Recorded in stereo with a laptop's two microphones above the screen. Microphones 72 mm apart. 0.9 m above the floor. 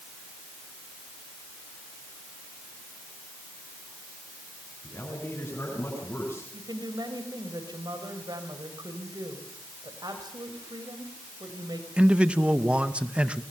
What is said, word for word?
The alligators aren't much worse. You can do many things that your mother and grandmother couldn't do, but absolute freedom, what you make... Individual wants and entry.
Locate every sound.
4.8 s a man speaking: 30° left (ahead or behind), 7.5 m
6.5 s a woman speaking: 70° right (ahead or behind), 4.5 m
12.0 s a man speaking: 15° right (ahead or behind), 1.0 m